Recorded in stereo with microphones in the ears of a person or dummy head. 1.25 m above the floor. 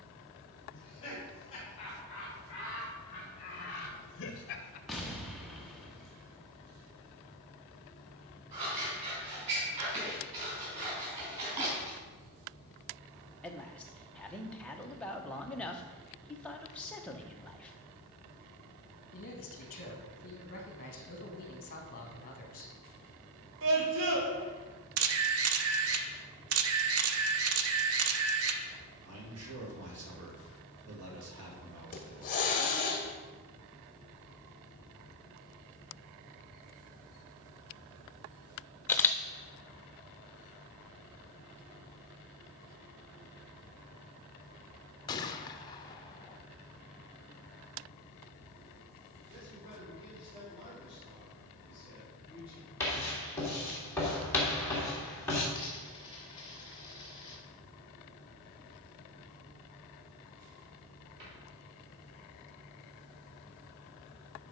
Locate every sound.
0.7 s laughter: 30° left (ahead or behind), 3.5 m; by 4.8 s 35° left (ahead or behind), 0.6 m
4.9 s an explosion: centre (ahead or behind), 0.8 m
8.5 s scissors: 35° right (ahead or behind), 4 m
13.4 s a man speaking: 5° left (ahead or behind), 0.9 m
19.1 s a man speaking: 45° left (ahead or behind), 2.0 m
23.6 s a scream: 65° right (ahead or behind), 1.1 m
25.0 s a camera shutter: 70° right (ahead or behind), 0.9 m
29.1 s a man speaking: 75° right (ahead or behind), 2 m
31.9 s a hiss: 40° left (ahead or behind), 1.3 m
38.9 s a camera shutter: 10° left (ahead or behind), 0.5 m
45.1 s a gunshot: 20° left (ahead or behind), 0.6 m
49.3 s a man speaking: 10° right (ahead or behind), 3 m
52.8 s writing: 15° left (ahead or behind), 2.0 m
55.5 s a dropped coin: 25° left (ahead or behind), 1.9 m
61.2 s a cupboard door: 60° right (ahead or behind), 3.5 m